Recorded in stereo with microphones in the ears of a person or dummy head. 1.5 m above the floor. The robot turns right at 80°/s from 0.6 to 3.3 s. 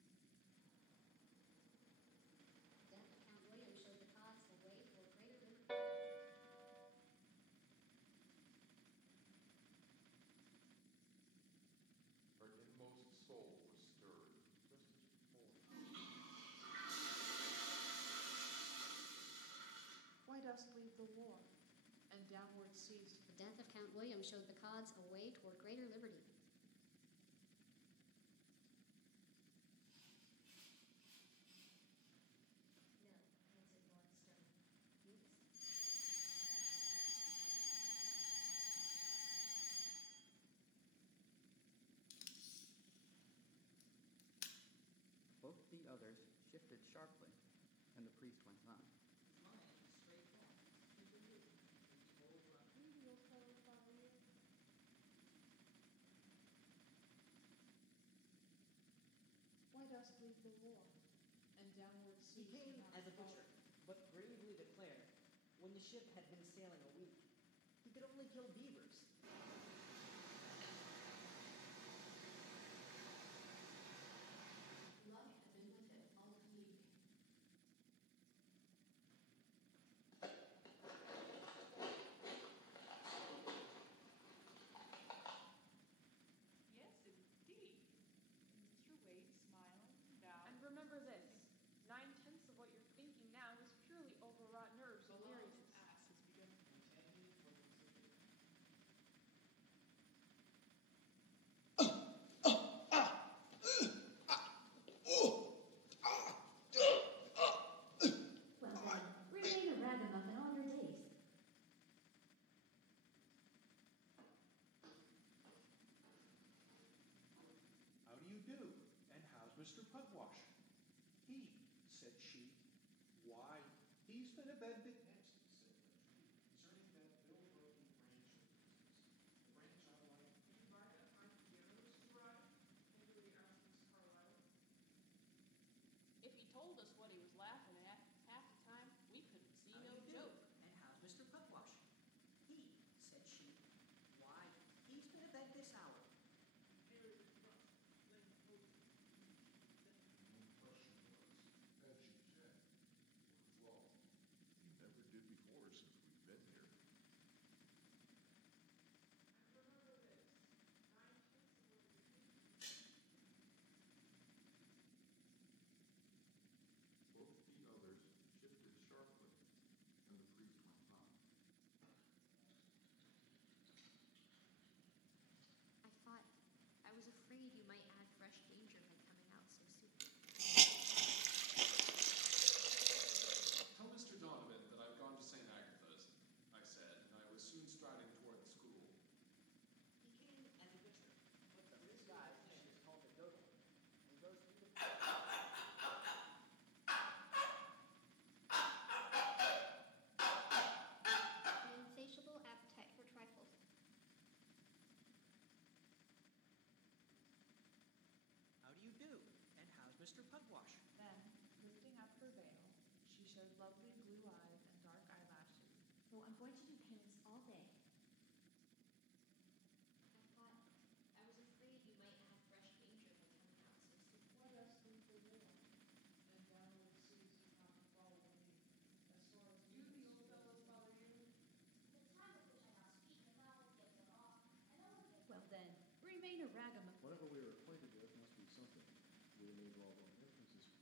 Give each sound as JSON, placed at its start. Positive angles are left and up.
{"t": 2.8, "sound": "a woman speaking", "azimuth_deg": -30, "distance_m": 2.5}
{"t": 5.7, "sound": "a piano", "side_deg": 0, "distance_m": 1.0}
{"t": 12.4, "sound": "a man speaking", "side_deg": -20, "distance_m": 1.5}
{"t": 15.6, "sound": "a toilet flushing", "side_deg": -75, "distance_m": 3.5}
{"t": 20.3, "sound": "a woman speaking", "side_deg": -65, "distance_m": 0.7}
{"t": 23.3, "sound": "a woman speaking", "side_deg": 65, "distance_m": 0.5}
{"t": 29.8, "sound": "a rattle", "side_deg": 0, "distance_m": 4.0}
{"t": 33.0, "sound": "a woman speaking", "side_deg": 5, "distance_m": 2.0}
{"t": 35.5, "sound": "a fire alarm", "side_deg": 20, "distance_m": 2.5}
{"t": 42.1, "sound": "tape being pulled", "side_deg": 50, "distance_m": 0.6}
{"t": 45.4, "sound": "a man speaking", "side_deg": 15, "distance_m": 0.5}
{"t": 49.2, "sound": "a man speaking", "side_deg": 60, "distance_m": 2.0}
{"t": 52.7, "sound": "a woman speaking", "side_deg": -45, "distance_m": 0.7}
{"t": 59.7, "sound": "a woman speaking", "side_deg": 50, "distance_m": 0.7}
{"t": 62.4, "sound": "a man speaking", "side_deg": 20, "distance_m": 0.8}
{"t": 69.2, "sound": "boiling", "side_deg": -60, "distance_m": 1.9}
{"t": 75.0, "sound": "a woman speaking", "side_deg": 55, "distance_m": 3.5}
{"t": 80.1, "sound": "dishes clattering", "side_deg": 25, "distance_m": 0.9}
{"t": 86.7, "sound": "a woman speaking", "side_deg": 5, "distance_m": 1.1}
{"t": 90.5, "sound": "a woman speaking", "side_deg": -5, "distance_m": 0.7}
{"t": 95.1, "sound": "a woman speaking", "side_deg": 50, "distance_m": 0.9}
{"t": 96.7, "sound": "a man speaking", "side_deg": -35, "distance_m": 3.5}
{"t": 101.8, "sound": "a shout", "side_deg": 35, "distance_m": 0.6}
{"t": 108.6, "sound": "a woman speaking", "side_deg": -80, "distance_m": 1.3}
{"t": 114.2, "sound": "footsteps", "side_deg": -10, "distance_m": 3.5}
{"t": 118.1, "sound": "a man speaking", "side_deg": 5, "distance_m": 0.9}
{"t": 125.0, "sound": "a man speaking", "side_deg": -10, "distance_m": 3.5}
{"t": 130.4, "sound": "a woman speaking", "side_deg": 55, "distance_m": 2.5}
{"t": 136.2, "sound": "a woman speaking", "side_deg": 20, "distance_m": 0.9}
{"t": 139.7, "sound": "a man speaking", "side_deg": 70, "distance_m": 1.1}
{"t": 146.7, "sound": "a man speaking", "side_deg": 50, "distance_m": 2.0}
{"t": 150.2, "sound": "a man speaking", "side_deg": 55, "distance_m": 4.5}
{"t": 154.6, "sound": "a man speaking", "side_deg": -60, "distance_m": 0.9}
{"t": 159.3, "sound": "a woman speaking", "side_deg": 0, "distance_m": 5.0}
{"t": 162.6, "sound": "a splash", "side_deg": 35, "distance_m": 4.5}
{"t": 167.1, "sound": "a man speaking", "side_deg": 80, "distance_m": 1.5}
{"t": 171.8, "sound": "typing on a keyboard", "side_deg": -65, "distance_m": 4.5}
{"t": 175.8, "sound": "a woman speaking", "side_deg": 60, "distance_m": 0.5}
{"t": 180.0, "sound": "a hiss", "side_deg": -40, "distance_m": 0.5}
{"t": 183.7, "sound": "a man speaking", "side_deg": -75, "distance_m": 1.9}
{"t": 190.0, "sound": "a man speaking", "side_deg": 35, "distance_m": 1.9}
{"t": 191.7, "sound": "a man speaking", "side_deg": -35, "distance_m": 1.2}
{"t": 194.8, "sound": "a dog barking", "side_deg": 50, "distance_m": 1.7}
{"t": 201.6, "sound": "a woman speaking", "side_deg": 5, "distance_m": 1.2}
{"t": 208.6, "sound": "a man speaking", "side_deg": -60, "distance_m": 0.5}
{"t": 210.9, "sound": "a woman speaking", "side_deg": -75, "distance_m": 1.2}
{"t": 216.1, "sound": "a woman speaking", "side_deg": 35, "distance_m": 0.5}
{"t": 220.1, "sound": "a woman speaking", "side_deg": 40, "distance_m": 2.5}
{"t": 224.3, "sound": "a woman speaking", "side_deg": -25, "distance_m": 2.0}
{"t": 229.7, "sound": "a woman speaking", "side_deg": -55, "distance_m": 3.5}
{"t": 231.8, "sound": "a woman speaking", "side_deg": -25, "distance_m": 5.0}
{"t": 235.3, "sound": "a woman speaking", "side_deg": -55, "distance_m": 0.8}
{"t": 237.0, "sound": "a man speaking", "side_deg": 65, "distance_m": 0.6}